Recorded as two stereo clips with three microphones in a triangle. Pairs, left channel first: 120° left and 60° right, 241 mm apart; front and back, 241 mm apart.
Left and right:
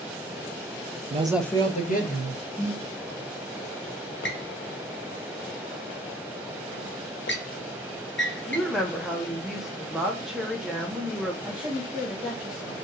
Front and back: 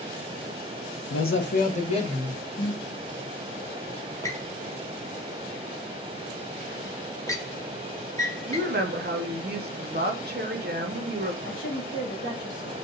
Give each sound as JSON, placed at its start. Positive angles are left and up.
{"t": 1.1, "sound": "a man speaking", "azimuth_deg": -5, "distance_m": 0.5}
{"t": 2.6, "sound": "a snare drum", "azimuth_deg": 40, "distance_m": 1.6}
{"t": 4.2, "sound": "a squeak", "azimuth_deg": 75, "distance_m": 0.6}
{"t": 8.5, "sound": "a woman speaking", "azimuth_deg": -150, "distance_m": 0.7}
{"t": 11.4, "sound": "a woman speaking", "azimuth_deg": 25, "distance_m": 0.8}